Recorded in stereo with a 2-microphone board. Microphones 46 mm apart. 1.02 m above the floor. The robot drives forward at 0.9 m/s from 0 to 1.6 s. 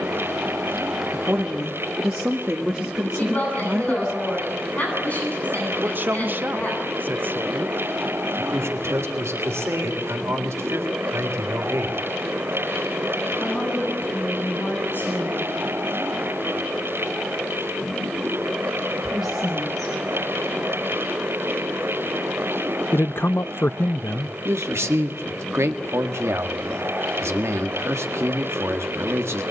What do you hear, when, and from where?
1.1 s a woman speaking: 40° right (ahead or behind), 1.6 m; by 4.2 s 30° right (ahead or behind), 2.0 m
3.1 s a woman speaking: 30° left (ahead or behind), 9.5 m
5.8 s a man speaking: 45° right (ahead or behind), 1.0 m
8.4 s a man speaking: 75° right (ahead or behind), 3.5 m
13.4 s a woman speaking: 45° left (ahead or behind), 10 m
19.0 s a woman speaking: 5° right (ahead or behind), 4 m
22.9 s a man speaking: 55° left (ahead or behind), 0.8 m
24.4 s a man speaking: 75° right (ahead or behind), 1.9 m